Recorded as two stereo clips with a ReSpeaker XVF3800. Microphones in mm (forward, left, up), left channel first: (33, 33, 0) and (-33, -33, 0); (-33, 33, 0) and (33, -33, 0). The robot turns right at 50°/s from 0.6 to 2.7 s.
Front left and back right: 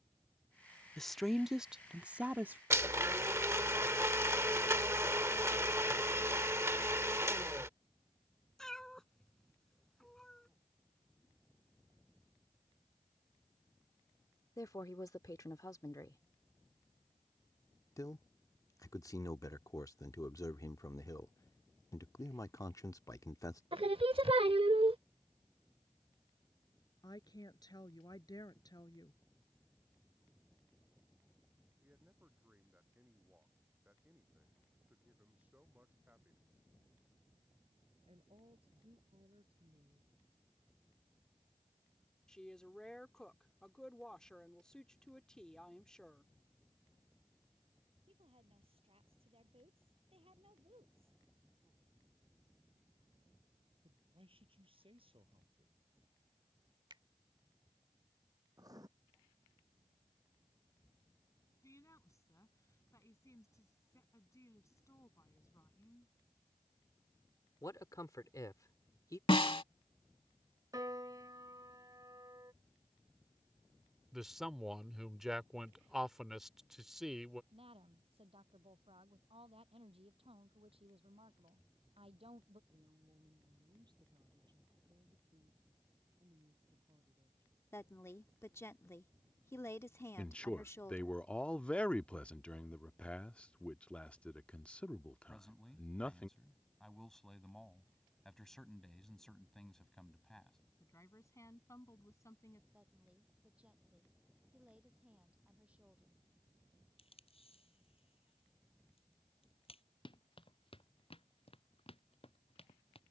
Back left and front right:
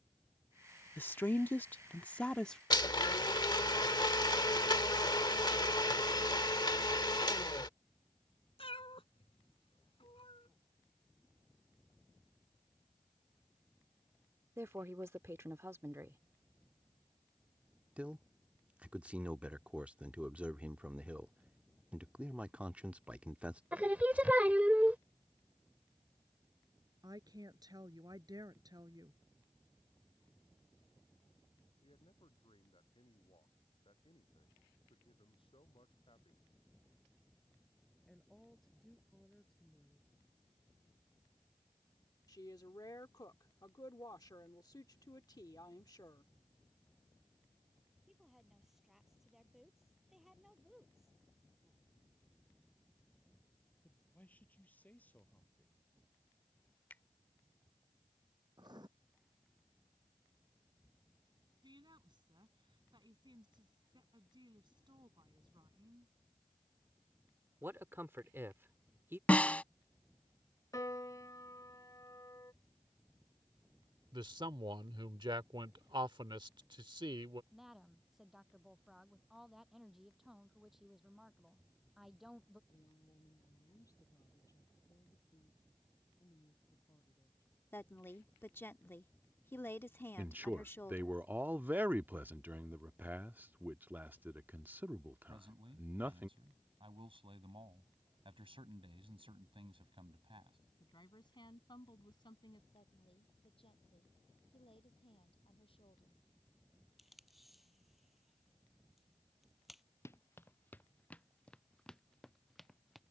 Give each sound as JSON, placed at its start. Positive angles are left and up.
{"t": 1.0, "sound": "a woman speaking", "azimuth_deg": 120}
{"t": 2.7, "sound": "a blender", "azimuth_deg": 165}
{"t": 8.6, "sound": "a cat meowing", "azimuth_deg": 130}
{"t": 14.6, "sound": "a woman speaking", "azimuth_deg": 5}
{"t": 18.0, "sound": "a man speaking", "azimuth_deg": 20}
{"t": 23.7, "sound": "singing", "azimuth_deg": -120}
{"t": 27.0, "sound": "a woman speaking", "azimuth_deg": 0}
{"t": 31.8, "sound": "a man speaking", "azimuth_deg": 150}
{"t": 38.1, "sound": "a woman speaking", "azimuth_deg": -140}
{"t": 42.3, "sound": "a woman speaking", "azimuth_deg": 125}
{"t": 48.1, "sound": "a woman speaking", "azimuth_deg": -130}
{"t": 53.8, "sound": "a man speaking", "azimuth_deg": -150}
{"t": 56.9, "sound": "a finger snap", "azimuth_deg": -160}
{"t": 58.6, "sound": "writing", "azimuth_deg": -85}
{"t": 61.6, "sound": "a woman speaking", "azimuth_deg": -10}
{"t": 67.6, "sound": "a man speaking", "azimuth_deg": 10}
{"t": 69.3, "sound": "a snare drum", "azimuth_deg": 60}
{"t": 70.7, "sound": "a piano", "azimuth_deg": 180}
{"t": 74.1, "sound": "a man speaking", "azimuth_deg": -50}
{"t": 77.5, "sound": "a woman speaking", "azimuth_deg": -130}
{"t": 82.7, "sound": "a woman speaking", "azimuth_deg": -175}
{"t": 87.7, "sound": "a woman speaking", "azimuth_deg": 85}
{"t": 90.2, "sound": "a man speaking", "azimuth_deg": -15}
{"t": 95.3, "sound": "a man speaking", "azimuth_deg": -40}
{"t": 100.8, "sound": "a woman speaking", "azimuth_deg": 100}
{"t": 102.7, "sound": "a woman speaking", "azimuth_deg": 150}
{"t": 107.0, "sound": "tape being pulled", "azimuth_deg": 45}
{"t": 110.0, "sound": "running footsteps", "azimuth_deg": 75}